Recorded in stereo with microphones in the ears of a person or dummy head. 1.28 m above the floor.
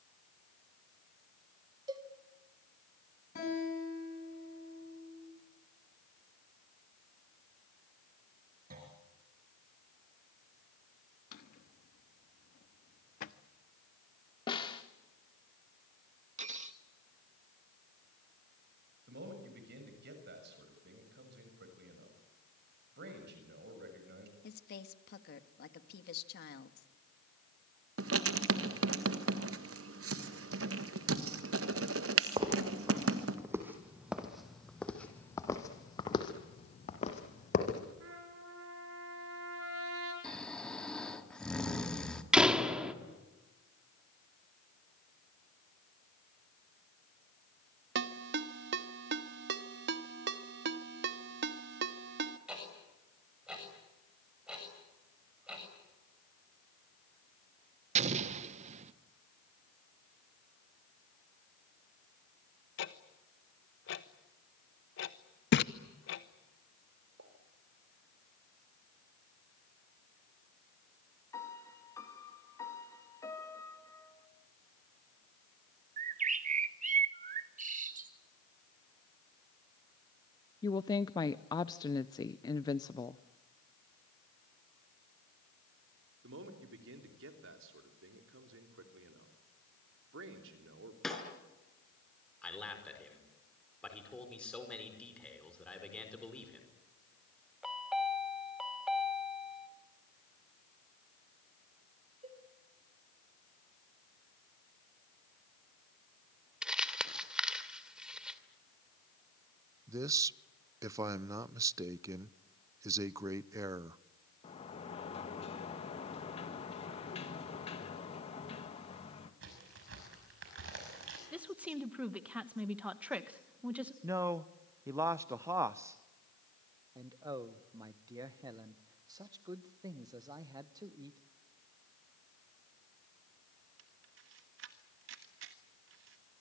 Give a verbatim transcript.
The moment you begin to get that sort of thing, it comes in quickly enough. Brains, you know, are recognized. His face puckered like a peevish child's. You will think my obstinacy invincible. The moment you begin to get that sort of thing, it comes in quickly enough. Brains, you know, are... I laughed at him, but he told me so many details that I began to believe him. This, if I am not mistaken, is a great error. This would seem to prove that cats may be taught tricks, which is... No, he lost a horse. And oh, my dear Helen, such good things as I had to eat.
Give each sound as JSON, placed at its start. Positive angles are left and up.
{"t": 1.9, "sound": "a cowbell", "side_deg": -30, "distance_m": 2.5}
{"t": 3.4, "sound": "a guitar", "side_deg": 55, "distance_m": 10.0}
{"t": 8.7, "sound": "a clunk", "side_deg": -40, "distance_m": 4.5}
{"t": 11.3, "sound": "a drawer", "side_deg": 55, "distance_m": 1.1}
{"t": 14.5, "sound": "a snare drum", "side_deg": 35, "distance_m": 1.8}
{"t": 16.4, "sound": "cutlery clinking", "side_deg": -35, "distance_m": 0.9}
{"t": 19.1, "sound": "a man speaking", "side_deg": -75, "distance_m": 6.5}
{"t": 24.4, "sound": "a woman speaking", "side_deg": 55, "distance_m": 1.8}
{"t": 28.0, "sound": "writing", "side_deg": -75, "distance_m": 1.6}
{"t": 32.4, "sound": "footsteps", "side_deg": -35, "distance_m": 4.0}
{"t": 38.0, "sound": "a trumpet", "side_deg": -70, "distance_m": 5.0}
{"t": 40.2, "sound": "snoring", "side_deg": 0, "distance_m": 2.0}
{"t": 42.3, "sound": "a door slam", "side_deg": -5, "distance_m": 1.7}
{"t": 48.0, "sound": "a ringtone", "side_deg": -70, "distance_m": 1.2}
{"t": 52.5, "sound": "ticking", "side_deg": 0, "distance_m": 7.5}
{"t": 58.0, "sound": "an explosion", "side_deg": -50, "distance_m": 1.2}
{"t": 62.8, "sound": "ticking", "side_deg": 70, "distance_m": 1.3}
{"t": 65.5, "sound": "a splash", "side_deg": 55, "distance_m": 0.7}
{"t": 67.2, "sound": "a pop", "side_deg": -85, "distance_m": 3.5}
{"t": 71.3, "sound": "a piano", "side_deg": 20, "distance_m": 2.0}
{"t": 76.0, "sound": "a bird", "side_deg": -35, "distance_m": 0.8}
{"t": 80.6, "sound": "a woman speaking", "side_deg": 25, "distance_m": 0.6}
{"t": 86.2, "sound": "a man speaking", "side_deg": -85, "distance_m": 3.0}
{"t": 91.0, "sound": "breaking glass", "side_deg": 0, "distance_m": 5.5}
{"t": 92.4, "sound": "a man speaking", "side_deg": 5, "distance_m": 4.5}
{"t": 97.6, "sound": "a chime", "side_deg": 5, "distance_m": 1.8}
{"t": 102.2, "sound": "a cowbell", "side_deg": -30, "distance_m": 4.5}
{"t": 106.6, "sound": "crumpling", "side_deg": -5, "distance_m": 2.5}
{"t": 109.9, "sound": "a man speaking", "side_deg": -20, "distance_m": 0.5}
{"t": 114.4, "sound": "a sliding door", "side_deg": 35, "distance_m": 1.5}
{"t": 119.4, "sound": "a crack", "side_deg": -60, "distance_m": 5.5}
{"t": 121.3, "sound": "a woman speaking", "side_deg": 0, "distance_m": 1.2}
{"t": 124.0, "sound": "a man speaking", "side_deg": -10, "distance_m": 0.7}
{"t": 127.0, "sound": "a man speaking", "side_deg": -10, "distance_m": 1.0}
{"t": 133.8, "sound": "a camera shutter", "side_deg": -60, "distance_m": 1.4}